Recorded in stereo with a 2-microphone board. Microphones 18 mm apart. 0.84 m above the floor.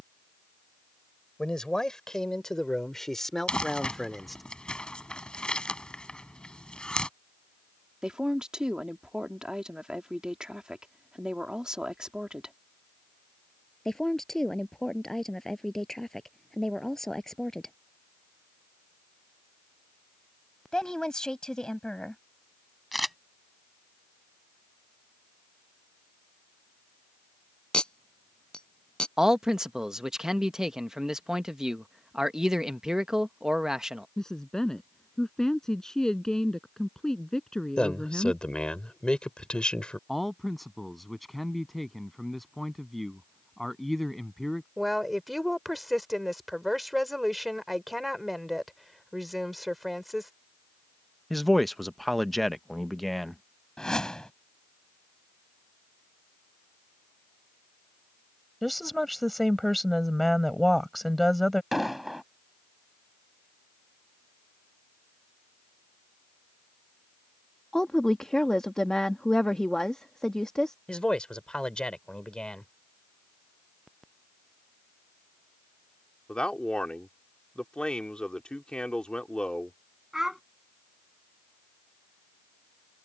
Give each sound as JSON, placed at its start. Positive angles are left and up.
{"t": 1.4, "sound": "a man speaking", "side_deg": 40}
{"t": 3.5, "sound": "crumpling", "side_deg": 65}
{"t": 8.0, "sound": "a woman speaking", "side_deg": -55}
{"t": 13.8, "sound": "a woman speaking", "side_deg": 20}
{"t": 20.7, "sound": "a woman speaking", "side_deg": 40}
{"t": 22.9, "sound": "a camera shutter", "side_deg": -5}
{"t": 27.7, "sound": "a clink", "side_deg": 60}
{"t": 29.2, "sound": "a man speaking", "side_deg": -35}
{"t": 34.2, "sound": "a woman speaking", "side_deg": 30}
{"t": 37.8, "sound": "a man speaking", "side_deg": 80}
{"t": 40.1, "sound": "a man speaking", "side_deg": 0}
{"t": 44.8, "sound": "a woman speaking", "side_deg": -5}
{"t": 51.3, "sound": "a man speaking", "side_deg": 5}
{"t": 53.8, "sound": "a whoosh", "side_deg": 40}
{"t": 58.6, "sound": "a woman speaking", "side_deg": 0}
{"t": 61.7, "sound": "an explosion", "side_deg": -15}
{"t": 67.7, "sound": "a woman speaking", "side_deg": 45}
{"t": 70.9, "sound": "a man speaking", "side_deg": 65}
{"t": 76.3, "sound": "a man speaking", "side_deg": 70}
{"t": 80.1, "sound": "a child speaking", "side_deg": -30}